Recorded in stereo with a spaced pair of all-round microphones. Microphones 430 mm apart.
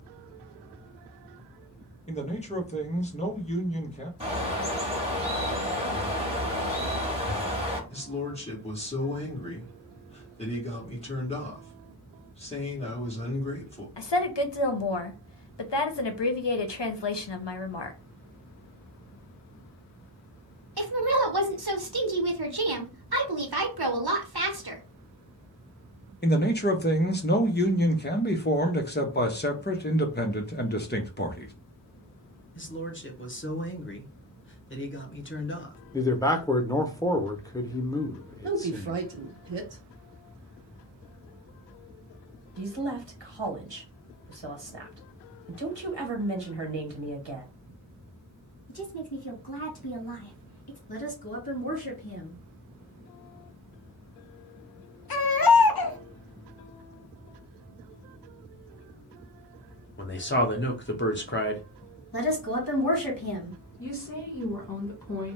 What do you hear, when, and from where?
2.1 s a man speaking: 15° left (ahead or behind), 0.7 m
4.2 s a bird: 15° right (ahead or behind), 1.0 m
7.9 s a man speaking: 15° left (ahead or behind), 1.4 m
14.0 s a woman speaking: 75° left (ahead or behind), 0.6 m
20.8 s a woman speaking: 60° right (ahead or behind), 0.9 m
26.2 s a man speaking: 25° left (ahead or behind), 0.6 m
32.5 s a man speaking: 30° left (ahead or behind), 0.7 m
35.9 s a man speaking: 10° left (ahead or behind), 0.5 m
38.4 s a woman speaking: 80° right, 0.5 m
42.6 s a woman speaking: 80° right, 1.0 m
48.7 s a woman speaking: 60° left (ahead or behind), 1.4 m
50.9 s a woman speaking: 50° left (ahead or behind), 1.8 m
55.1 s a baby crying: 55° left (ahead or behind), 0.5 m
60.0 s a man speaking: 25° left (ahead or behind), 0.7 m
62.1 s a woman speaking: 50° left (ahead or behind), 1.5 m
63.8 s a woman speaking: 50° left (ahead or behind), 1.7 m